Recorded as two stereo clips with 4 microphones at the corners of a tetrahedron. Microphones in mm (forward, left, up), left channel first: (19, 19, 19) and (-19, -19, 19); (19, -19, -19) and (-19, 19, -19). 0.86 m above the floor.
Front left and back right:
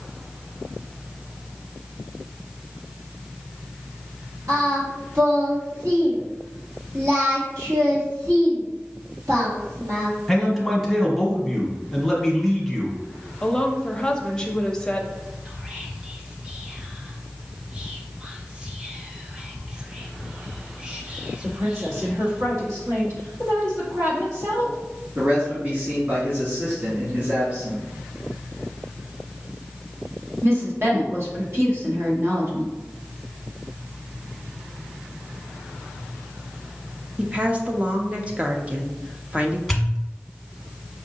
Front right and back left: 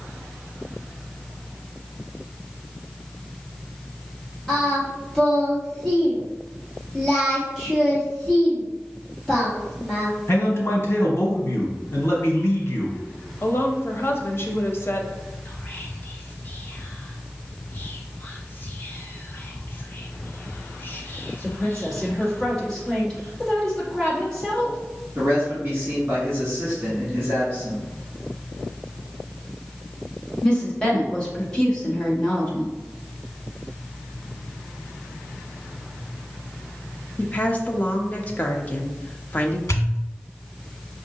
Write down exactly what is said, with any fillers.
Apple-seed, Lancashire-seed, Falmouth. Hang on to my tail, both of you, and let me lead you. Alone with her husband, she would have said, "The ring is near. He wants you and your The princess, in her fright, exclaimed, "But that is the crab himself." The rest would be seen by his assistant in his absence. Missus Bennet was profuse in her acknowledgment. He passed along next garden again, finding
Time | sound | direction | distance
4.5 | singing | 130° right | 1.6 m
10.3 | a man speaking | 45° right | 1.1 m
13.4 | a woman speaking | 30° right | 0.7 m
15.4 | whispering | 75° right | 0.8 m
21.4 | a woman speaking | 125° right | 1.7 m
25.1 | a man speaking | straight behind | 2.0 m
30.4 | a woman speaking | 115° right | 1.3 m
37.2 | a woman speaking | 90° right | 0.6 m
39.7 | a pop | 45° right | 1.0 m